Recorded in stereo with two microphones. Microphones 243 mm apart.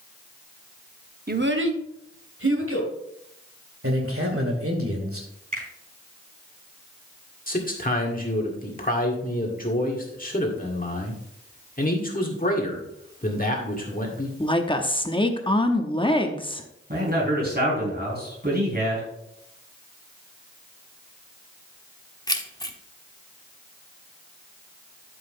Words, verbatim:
You ready? Here we go. An encampment of Indians. Six times you would have deprived me of joys that should have been mine, and each was greater than that which went before. Like a snake on legs. I had not heard a sound in the house, but he had.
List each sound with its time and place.
1.3 s a child speaking: 40° right (ahead or behind), 0.8 m; by 2.9 s 65° right (ahead or behind), 3 m
3.8 s a man speaking: 65° right (ahead or behind), 2 m
5.5 s a finger snap: 35° right (ahead or behind), 3.5 m
7.5 s a man speaking: 35° left (ahead or behind), 1.8 m
14.4 s a woman speaking: 20° left (ahead or behind), 0.8 m
16.9 s a man speaking: 40° right (ahead or behind), 4.5 m
22.3 s keys jangling: 15° left (ahead or behind), 0.9 m